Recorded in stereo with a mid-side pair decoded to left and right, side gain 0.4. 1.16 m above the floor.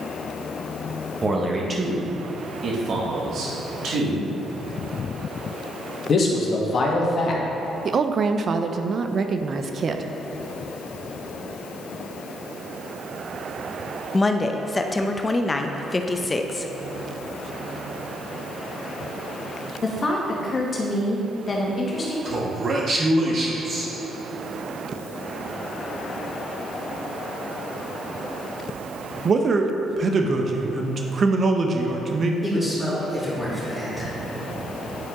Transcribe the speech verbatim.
Corollary two, it follows. Two. This was the vital fact. The old grandfather did not recognize Kit. Monday, September twenty-ninth, fifty-six. The thought occurred to me that an interesting... Congratulations! Whether pedagogy and criminology are to make... It would smell if it weren't for that.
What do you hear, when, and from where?
1.2 s a man speaking: 25° right, 1.5 m; by 4.3 s 75° right, 2.5 m
6.1 s a man speaking: 50° left, 1.7 m
7.8 s a woman speaking: 50° right, 0.6 m
14.1 s a woman speaking: 30° left, 0.7 m
19.8 s a woman speaking: 40° left, 1.8 m
22.2 s a man speaking: 50° right, 1.6 m
29.2 s a man speaking: 45° right, 1.0 m
32.4 s a man speaking: straight ahead, 2.5 m